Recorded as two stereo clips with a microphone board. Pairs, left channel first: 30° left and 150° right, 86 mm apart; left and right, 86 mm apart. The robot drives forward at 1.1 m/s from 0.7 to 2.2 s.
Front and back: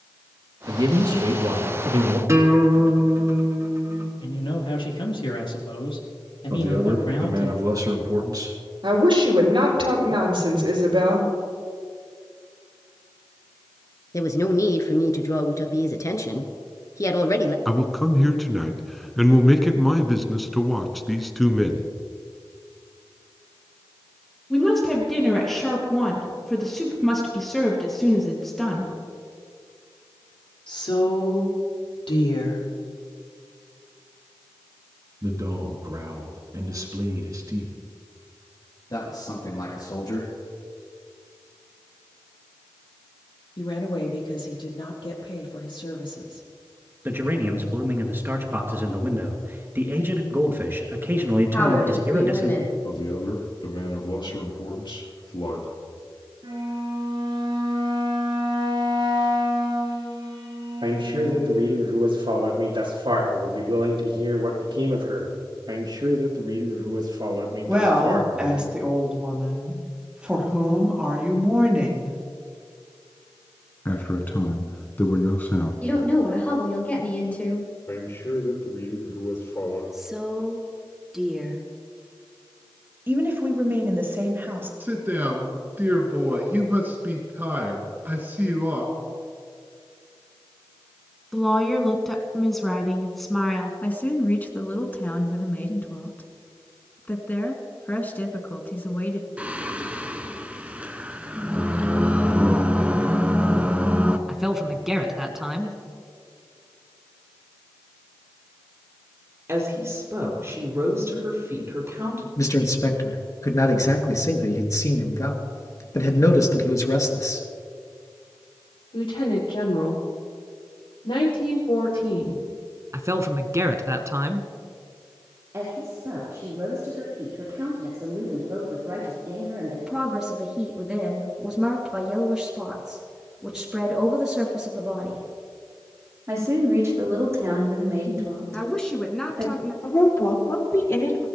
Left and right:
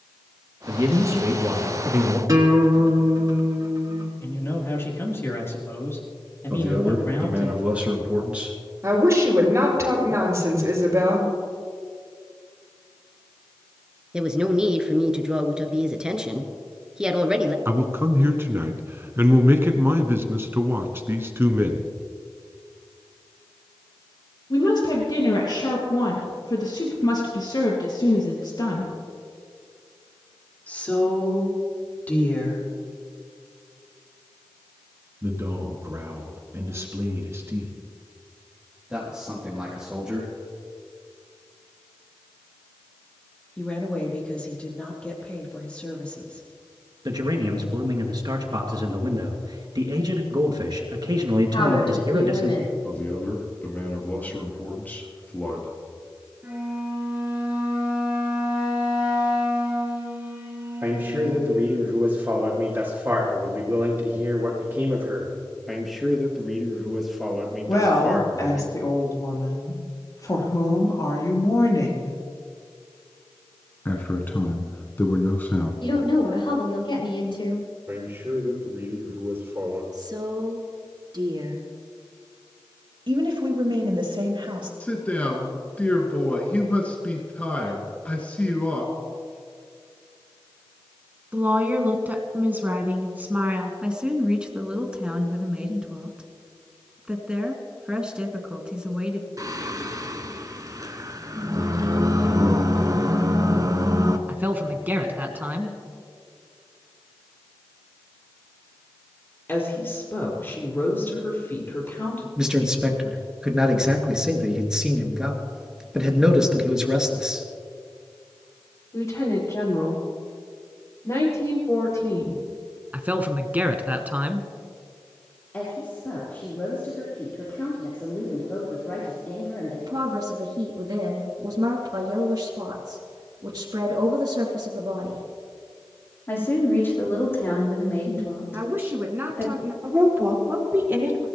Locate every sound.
0.7 s a man speaking: 125° right, 2.5 m; by 2.2 s 150° right, 4 m
2.3 s a guitar: 110° right, 2.5 m
4.2 s a man speaking: 30° left, 4 m
6.5 s a man speaking: 155° right, 2 m
8.8 s a woman speaking: 145° right, 5 m
14.1 s a woman speaking: 10° right, 1.8 m
17.6 s a man speaking: 60° right, 1.3 m
24.5 s a woman speaking: 120° left, 3 m
30.7 s a woman speaking: 20° left, 5.5 m
35.2 s a man speaking: 130° right, 2.5 m
38.9 s a man speaking: 10° right, 4.5 m
43.6 s a woman speaking: 15° left, 4.5 m
47.0 s a man speaking: 90° right, 2.5 m
51.5 s a woman speaking: 95° left, 5.5 m
52.8 s a man speaking: 25° left, 3 m
56.4 s a flute: 160° right, 4.5 m
60.8 s a man speaking: 160° right, 5.5 m
65.7 s a man speaking: straight behind, 3 m
67.7 s a woman speaking: 135° left, 4 m
73.8 s a man speaking: 60° left, 1.4 m
75.8 s a woman speaking: 105° left, 5.5 m
77.9 s a man speaking: 25° right, 7.5 m
79.9 s a woman speaking: 60° right, 3 m
83.1 s a woman speaking: 85° right, 4 m
84.8 s a man speaking: 155° left, 2 m
91.3 s a woman speaking: 55° right, 1.5 m
93.8 s a woman speaking: 20° right, 1.9 m
99.4 s singing: 85° right, 0.9 m
104.3 s a man speaking: 70° right, 1.6 m
109.5 s a woman speaking: 155° left, 4.5 m
112.4 s a man speaking: 10° right, 2.5 m
118.9 s a woman speaking: 40° left, 7.5 m
122.9 s a man speaking: 145° right, 1.2 m
125.5 s a woman speaking: 160° left, 4 m
129.9 s a woman speaking: 65° right, 2.5 m
136.3 s a woman speaking: 155° left, 6 m
138.5 s a woman speaking: 45° right, 1.2 m
139.8 s a woman speaking: 25° right, 5.5 m